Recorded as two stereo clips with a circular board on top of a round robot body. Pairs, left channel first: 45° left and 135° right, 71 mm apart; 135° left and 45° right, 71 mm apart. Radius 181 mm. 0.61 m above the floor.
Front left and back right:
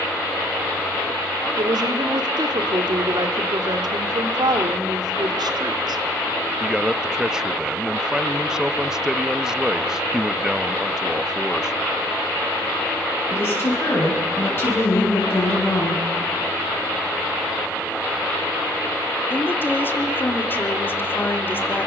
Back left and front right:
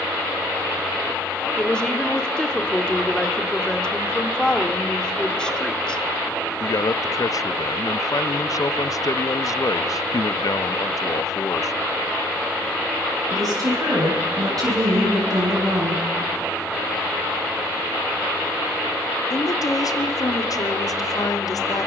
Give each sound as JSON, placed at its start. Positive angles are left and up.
{"t": 1.6, "sound": "a woman speaking", "azimuth_deg": -150, "distance_m": 1.9}
{"t": 6.6, "sound": "a man speaking", "azimuth_deg": 145, "distance_m": 0.7}
{"t": 13.3, "sound": "a woman speaking", "azimuth_deg": -10, "distance_m": 8.0}
{"t": 19.3, "sound": "a woman speaking", "azimuth_deg": 105, "distance_m": 2.5}